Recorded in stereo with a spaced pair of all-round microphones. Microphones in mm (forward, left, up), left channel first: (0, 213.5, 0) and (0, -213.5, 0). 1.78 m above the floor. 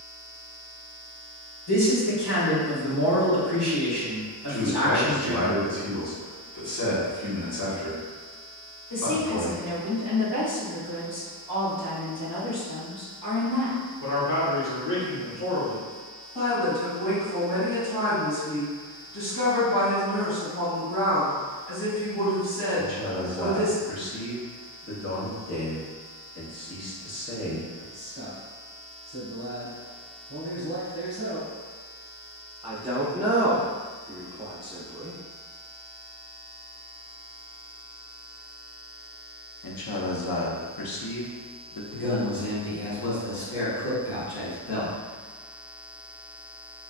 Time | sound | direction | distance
1.7 | a man speaking | 65° left (ahead or behind) | 1.6 m
4.5 | a man speaking | 45° left (ahead or behind) | 1.2 m
8.9 | a woman speaking | 85° left | 1.6 m
14.0 | a man speaking | 45° left (ahead or behind) | 1.7 m
16.4 | a woman speaking | 70° left (ahead or behind) | 1.9 m
22.7 | a man speaking | 35° left (ahead or behind) | 0.9 m
27.9 | a man speaking | 30° right (ahead or behind) | 0.7 m
32.6 | a man speaking | 10° right (ahead or behind) | 0.5 m
39.6 | a man speaking | 55° left (ahead or behind) | 0.6 m
41.9 | a man speaking | 65° left (ahead or behind) | 1.3 m